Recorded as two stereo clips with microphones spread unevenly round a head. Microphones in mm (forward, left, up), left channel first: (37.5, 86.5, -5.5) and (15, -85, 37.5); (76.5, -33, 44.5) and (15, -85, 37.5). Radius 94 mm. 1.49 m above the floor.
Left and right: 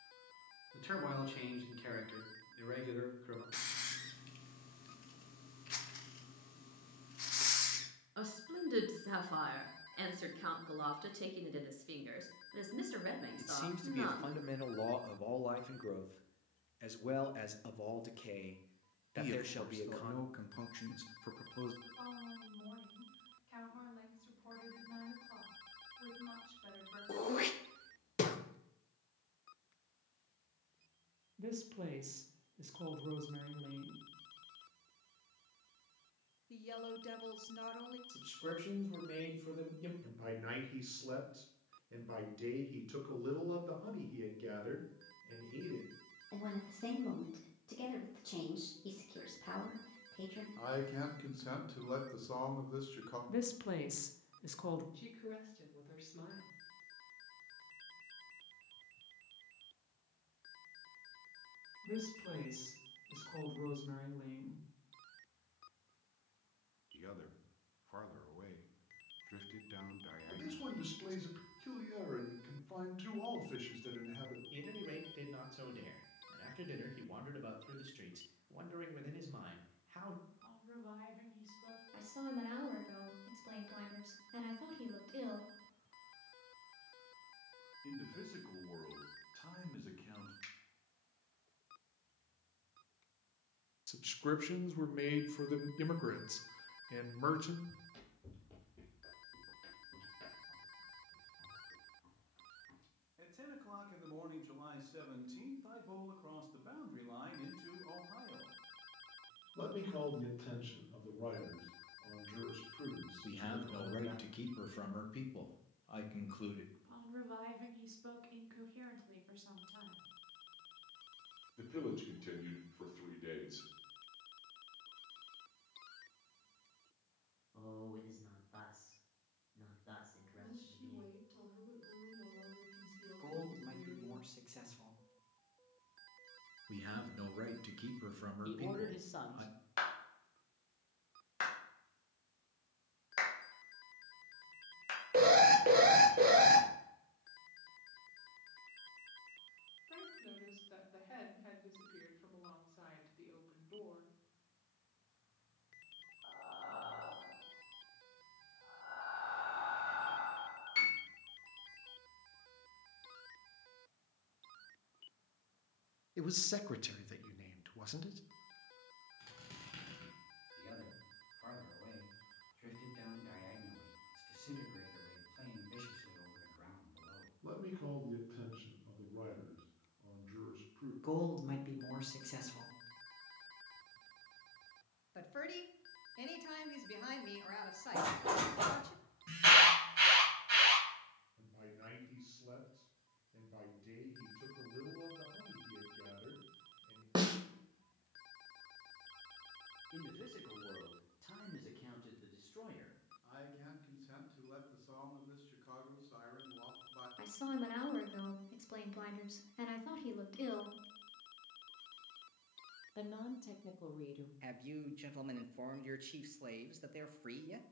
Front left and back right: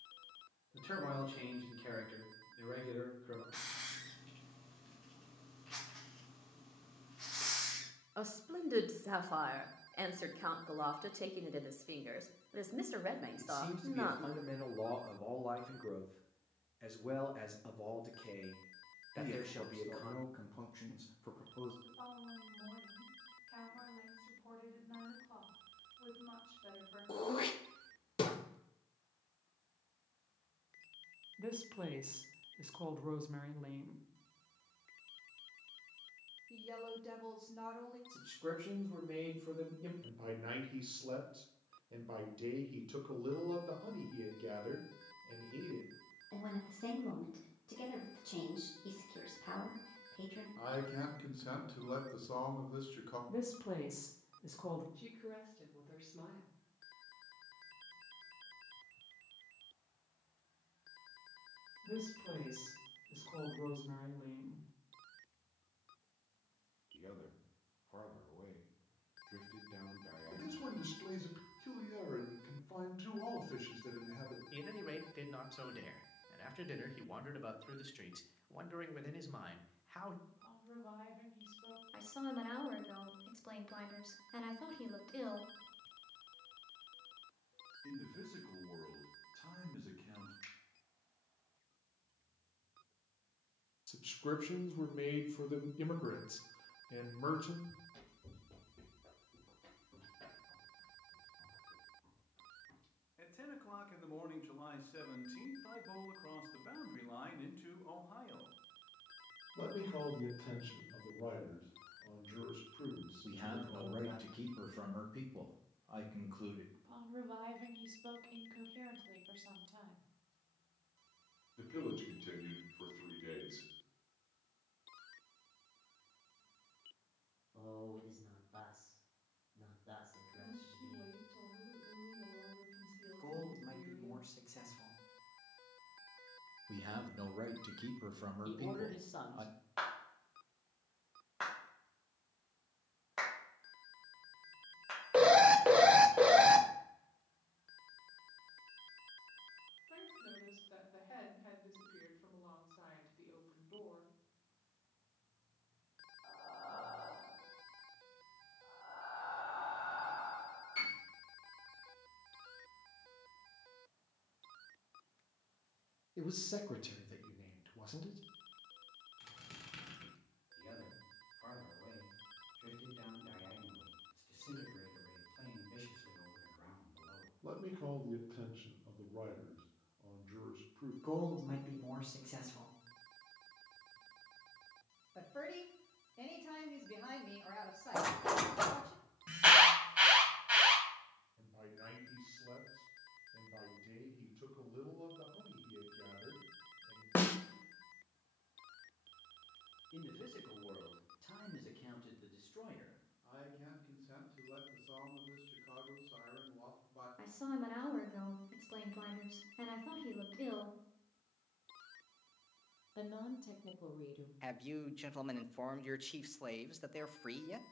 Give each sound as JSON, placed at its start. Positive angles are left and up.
{"t": 0.7, "sound": "a man speaking", "azimuth_deg": 85, "distance_m": 1.6}
{"t": 3.5, "sound": "a hiss", "azimuth_deg": 125, "distance_m": 0.7}
{"t": 8.2, "sound": "a woman speaking", "azimuth_deg": -80, "distance_m": 0.9}
{"t": 13.4, "sound": "a man speaking", "azimuth_deg": 125, "distance_m": 0.6}
{"t": 19.2, "sound": "a man speaking", "azimuth_deg": 110, "distance_m": 0.5}
{"t": 21.8, "sound": "a woman speaking", "azimuth_deg": 70, "distance_m": 3.5}
{"t": 27.1, "sound": "throat clearing", "azimuth_deg": 30, "distance_m": 0.7}
{"t": 31.4, "sound": "a woman speaking", "azimuth_deg": -65, "distance_m": 0.8}
{"t": 36.5, "sound": "a woman speaking", "azimuth_deg": 130, "distance_m": 0.7}
{"t": 38.1, "sound": "a man speaking", "azimuth_deg": 140, "distance_m": 1.7}
{"t": 40.0, "sound": "a man speaking", "azimuth_deg": -130, "distance_m": 1.2}
{"t": 46.3, "sound": "a woman speaking", "azimuth_deg": 15, "distance_m": 1.3}
{"t": 50.6, "sound": "a man speaking", "azimuth_deg": 15, "distance_m": 1.4}
{"t": 53.3, "sound": "a woman speaking", "azimuth_deg": 105, "distance_m": 0.8}
{"t": 54.9, "sound": "a woman speaking", "azimuth_deg": 110, "distance_m": 2.0}
{"t": 61.8, "sound": "a woman speaking", "azimuth_deg": 85, "distance_m": 3.5}
{"t": 66.9, "sound": "a man speaking", "azimuth_deg": 95, "distance_m": 0.7}
{"t": 70.3, "sound": "a man speaking", "azimuth_deg": -5, "distance_m": 2.0}
{"t": 74.5, "sound": "a man speaking", "azimuth_deg": -50, "distance_m": 1.2}
{"t": 80.2, "sound": "a woman speaking", "azimuth_deg": 105, "distance_m": 2.5}
{"t": 81.9, "sound": "a woman speaking", "azimuth_deg": -45, "distance_m": 1.4}
{"t": 87.8, "sound": "a man speaking", "azimuth_deg": 160, "distance_m": 1.0}
{"t": 90.4, "sound": "a finger snap", "azimuth_deg": -10, "distance_m": 2.5}
{"t": 93.9, "sound": "a man speaking", "azimuth_deg": 55, "distance_m": 0.8}
{"t": 97.7, "sound": "running footsteps", "azimuth_deg": -160, "distance_m": 2.0}
{"t": 103.2, "sound": "a man speaking", "azimuth_deg": -25, "distance_m": 1.4}
{"t": 109.5, "sound": "a man speaking", "azimuth_deg": 30, "distance_m": 3.0}
{"t": 113.2, "sound": "a man speaking", "azimuth_deg": 150, "distance_m": 0.8}
{"t": 116.7, "sound": "a woman speaking", "azimuth_deg": -125, "distance_m": 1.0}
{"t": 121.6, "sound": "a man speaking", "azimuth_deg": 10, "distance_m": 2.5}
{"t": 127.5, "sound": "a man speaking", "azimuth_deg": 165, "distance_m": 2.0}
{"t": 130.4, "sound": "a woman speaking", "azimuth_deg": 85, "distance_m": 4.0}
{"t": 133.2, "sound": "a man speaking", "azimuth_deg": -15, "distance_m": 1.5}
{"t": 136.7, "sound": "a man speaking", "azimuth_deg": -105, "distance_m": 0.6}
{"t": 138.4, "sound": "a man speaking", "azimuth_deg": 30, "distance_m": 1.0}
{"t": 139.8, "sound": "a clap", "azimuth_deg": 130, "distance_m": 1.6}
{"t": 145.1, "sound": "an alarm", "azimuth_deg": -65, "distance_m": 0.9}
{"t": 149.9, "sound": "a woman speaking", "azimuth_deg": 15, "distance_m": 3.0}
{"t": 156.2, "sound": "breathing", "azimuth_deg": 90, "distance_m": 0.9}
{"t": 160.8, "sound": "a piano", "azimuth_deg": 85, "distance_m": 3.5}
{"t": 166.2, "sound": "a man speaking", "azimuth_deg": 65, "distance_m": 0.6}
{"t": 169.2, "sound": "a squeak", "azimuth_deg": -50, "distance_m": 1.5}
{"t": 170.6, "sound": "a man speaking", "azimuth_deg": 45, "distance_m": 3.0}
{"t": 177.4, "sound": "a man speaking", "azimuth_deg": -110, "distance_m": 1.1}
{"t": 181.0, "sound": "a man speaking", "azimuth_deg": 115, "distance_m": 1.4}
{"t": 185.2, "sound": "a woman speaking", "azimuth_deg": 115, "distance_m": 0.8}
{"t": 187.9, "sound": "a zipper", "azimuth_deg": -50, "distance_m": 1.3}
{"t": 189.3, "sound": "an alarm", "azimuth_deg": -65, "distance_m": 1.9}
{"t": 191.4, "sound": "a man speaking", "azimuth_deg": -145, "distance_m": 1.3}
{"t": 197.2, "sound": "a snare drum", "azimuth_deg": -25, "distance_m": 0.8}
{"t": 199.9, "sound": "a man speaking", "azimuth_deg": 10, "distance_m": 1.1}
{"t": 203.2, "sound": "a man speaking", "azimuth_deg": 95, "distance_m": 2.0}
{"t": 207.2, "sound": "a woman speaking", "azimuth_deg": 120, "distance_m": 0.9}
{"t": 212.9, "sound": "a woman speaking", "azimuth_deg": 25, "distance_m": 0.6}
{"t": 214.4, "sound": "a man speaking", "azimuth_deg": -55, "distance_m": 0.5}